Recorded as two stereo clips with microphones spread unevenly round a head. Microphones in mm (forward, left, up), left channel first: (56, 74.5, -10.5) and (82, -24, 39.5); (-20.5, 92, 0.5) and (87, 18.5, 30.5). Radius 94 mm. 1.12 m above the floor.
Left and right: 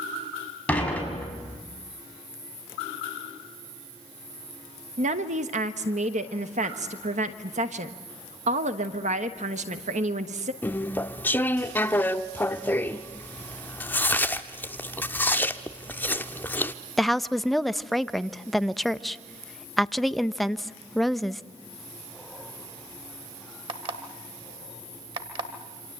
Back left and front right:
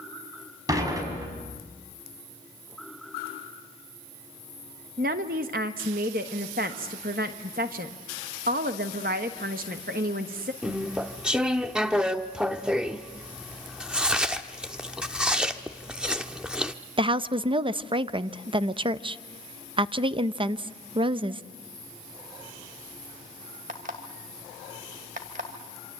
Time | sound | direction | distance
0.7 | dishes clattering | 25° left | 6 m
5.0 | a woman speaking | 75° right | 1.2 m
10.6 | chewing | 20° right | 0.7 m
17.0 | a woman speaking | 15° left | 0.8 m
23.7 | an alarm clock | 65° right | 1.8 m